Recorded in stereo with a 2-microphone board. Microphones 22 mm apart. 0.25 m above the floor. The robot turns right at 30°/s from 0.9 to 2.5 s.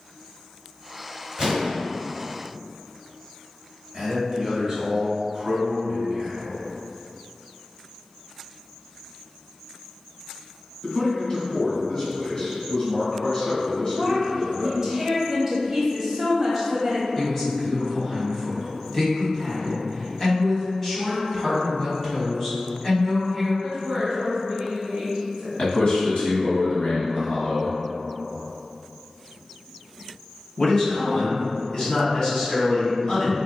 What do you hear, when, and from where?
1.4 s an explosion: 30° right (ahead or behind), 2.0 m; by 1.8 s 20° right (ahead or behind), 2.0 m
3.9 s a man speaking: 30° right (ahead or behind), 1.4 m
10.8 s a man speaking: 25° left (ahead or behind), 1.2 m
14.0 s a woman speaking: 20° right (ahead or behind), 1.0 m
17.1 s a woman speaking: 15° left (ahead or behind), 1.4 m
23.6 s a woman speaking: 30° right (ahead or behind), 1.5 m
25.6 s a man speaking: 45° left (ahead or behind), 1.5 m
30.6 s a man speaking: 30° left (ahead or behind), 1.8 m